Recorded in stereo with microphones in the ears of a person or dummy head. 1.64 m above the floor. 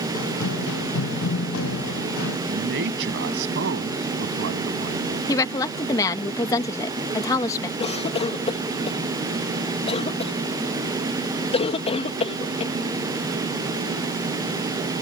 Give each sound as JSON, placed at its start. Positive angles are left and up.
{"t": 0.1, "sound": "running footsteps", "side_deg": 75}
{"t": 2.5, "sound": "a man speaking", "side_deg": -60}
{"t": 5.3, "sound": "a woman speaking", "side_deg": 20}
{"t": 7.8, "sound": "a cough", "side_deg": 35}